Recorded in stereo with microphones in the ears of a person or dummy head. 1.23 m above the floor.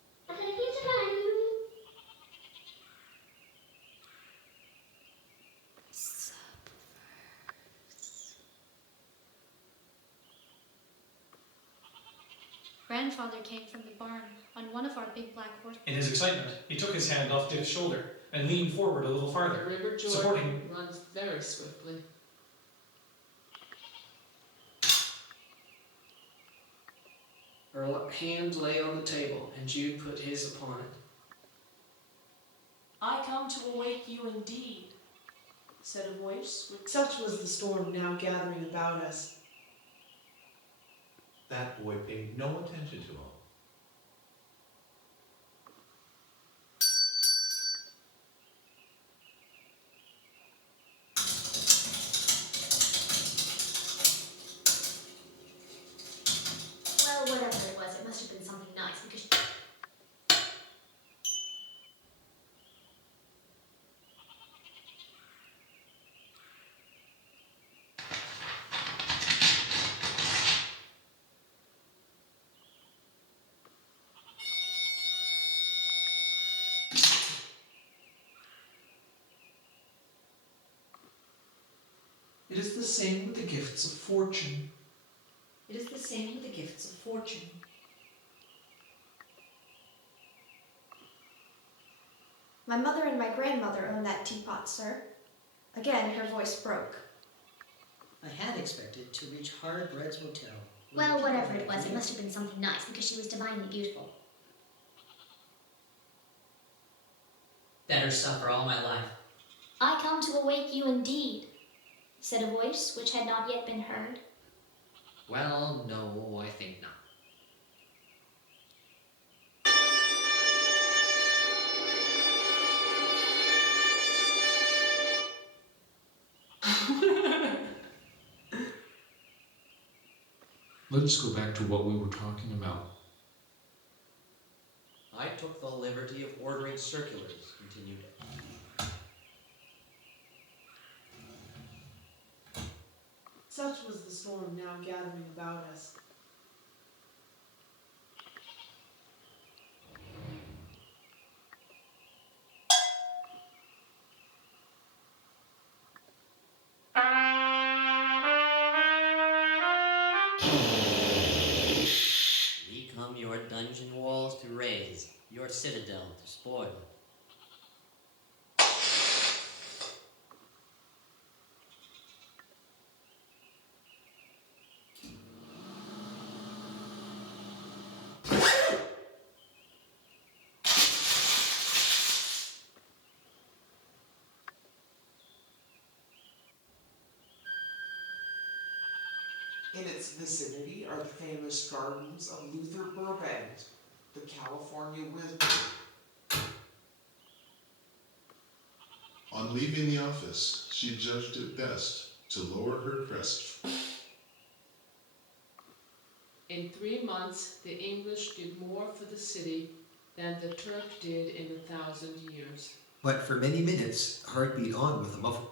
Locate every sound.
0.3 s singing: 30° left (ahead or behind), 0.8 m
5.9 s whispering: 55° right (ahead or behind), 0.5 m
12.9 s a woman speaking: centre (ahead or behind), 0.6 m
15.9 s a man speaking: 50° left (ahead or behind), 2 m
19.5 s a woman speaking: 20° left (ahead or behind), 0.6 m
24.8 s a camera shutter: 30° left (ahead or behind), 0.8 m
27.7 s a man speaking: 75° left (ahead or behind), 1.5 m
33.0 s a woman speaking: 75° left (ahead or behind), 1.6 m
36.9 s a woman speaking: 40° left (ahead or behind), 1.0 m
41.5 s a man speaking: 80° left, 1.9 m
46.8 s a doorbell: 55° left (ahead or behind), 0.8 m
51.2 s typing on a keyboard: 60° left (ahead or behind), 2 m
57.0 s a woman speaking: 75° left (ahead or behind), 1.6 m
59.3 s a clunk: 80° left, 1.3 m
61.2 s a clink: 30° left (ahead or behind), 1.2 m
68.0 s tearing paper: centre (ahead or behind), 0.7 m
74.4 s a violin: 30° left (ahead or behind), 1.0 m
76.9 s crushing: 80° left, 2 m
82.5 s a woman speaking: 75° left (ahead or behind), 1.5 m
85.7 s a woman speaking: 30° left (ahead or behind), 0.8 m
92.7 s a woman speaking: 70° left (ahead or behind), 1.0 m
98.2 s a man speaking: 35° left (ahead or behind), 0.7 m
101.0 s a woman speaking: 50° left (ahead or behind), 0.8 m
107.9 s a man speaking: 75° left (ahead or behind), 2 m
109.8 s a woman speaking: 30° left (ahead or behind), 0.8 m
115.3 s a man speaking: 45° left (ahead or behind), 0.9 m
119.7 s a violin: 70° left (ahead or behind), 1.6 m
126.6 s laughter: 65° left (ahead or behind), 1.2 m
130.9 s a man speaking: 5° left (ahead or behind), 0.9 m
135.1 s a man speaking: 70° left (ahead or behind), 0.8 m
138.2 s a drawer: 25° right (ahead or behind), 0.6 m
143.5 s a woman speaking: 40° left (ahead or behind), 2 m
149.8 s a whoosh: 55° left (ahead or behind), 2 m
152.7 s a bell: 25° left (ahead or behind), 1.1 m
156.9 s a trumpet: 25° right (ahead or behind), 0.7 m
160.4 s a drill: 30° left (ahead or behind), 1.5 m
162.6 s a man speaking: 60° left (ahead or behind), 0.6 m
168.6 s a crack: 45° left (ahead or behind), 1.4 m
174.9 s a microwave: 75° left (ahead or behind), 1.5 m
178.2 s a zipper: 65° left (ahead or behind), 0.8 m
180.6 s crumpling: 25° left (ahead or behind), 1.4 m
187.4 s a flute: 45° left (ahead or behind), 1.4 m
189.7 s a woman speaking: 30° left (ahead or behind), 1.4 m
195.4 s a cupboard door: 80° left, 2 m
199.3 s a man speaking: 35° left (ahead or behind), 1.4 m
203.6 s a snare drum: 5° right (ahead or behind), 0.5 m
206.5 s a woman speaking: 45° left (ahead or behind), 0.7 m
213.0 s a man speaking: 70° left (ahead or behind), 0.7 m